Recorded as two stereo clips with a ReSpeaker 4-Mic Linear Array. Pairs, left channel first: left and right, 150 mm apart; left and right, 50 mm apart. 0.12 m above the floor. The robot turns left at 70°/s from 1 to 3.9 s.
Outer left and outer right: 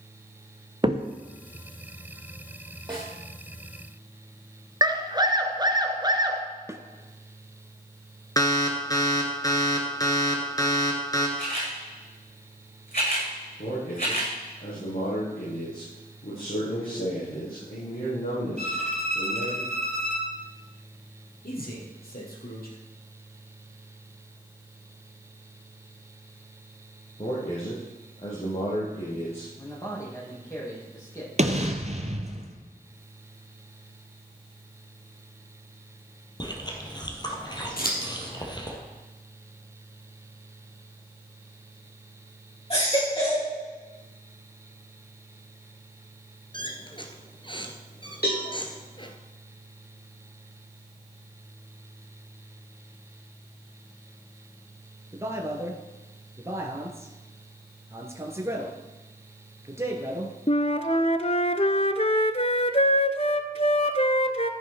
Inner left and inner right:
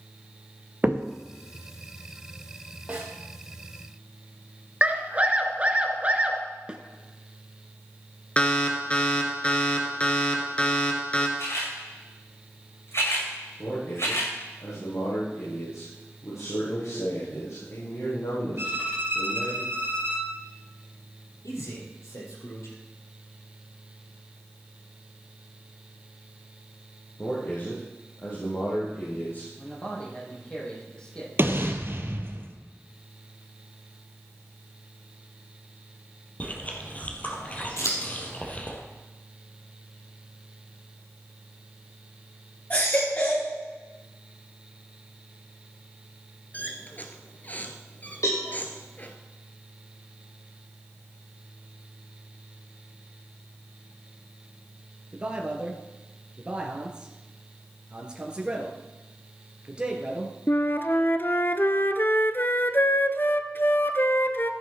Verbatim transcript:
Orchid, as the modern idiots would certainly say it is, a mere numbness. Is it? Said Scrooge. Or is it, as the modern idiots... When the body had been carried to the skip. Goodbye, Mother. Goodbye, Hans. Hans comes to Gretel. Good day, Gretel.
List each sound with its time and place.
0.8 s a crack: 30° right (ahead or behind), 2.0 m
2.9 s a snare drum: 30° right (ahead or behind), 4.5 m; by 3.1 s 15° right (ahead or behind), 4.5 m
4.8 s a scream: 25° right (ahead or behind), 1.9 m
6.7 s a snare drum: 15° right (ahead or behind), 0.8 m
8.4 s an alarm: 25° left (ahead or behind), 2 m
11.4 s a camera shutter: 65° left (ahead or behind), 7 m
13.6 s a man speaking: 65° left (ahead or behind), 6 m
18.6 s a violin: 45° right (ahead or behind), 3 m
21.4 s a man speaking: 70° left (ahead or behind), 4.5 m
27.2 s a man speaking: 45° left (ahead or behind), 3.5 m
29.6 s a man speaking: 20° left (ahead or behind), 6 m
31.4 s an explosion: 45° right (ahead or behind), 1.6 m
36.4 s chewing: 25° left (ahead or behind), 2.5 m
37.8 s scissors: 70° left (ahead or behind), 3.5 m
42.7 s a baby crying: 35° left (ahead or behind), 7 m
46.5 s a squeak: 30° left (ahead or behind), 1.4 m
48.2 s a cowbell: 80° left, 5.5 m
55.1 s a man speaking: 15° right (ahead or behind), 2.5 m
60.5 s a flute: 45° left (ahead or behind), 0.6 m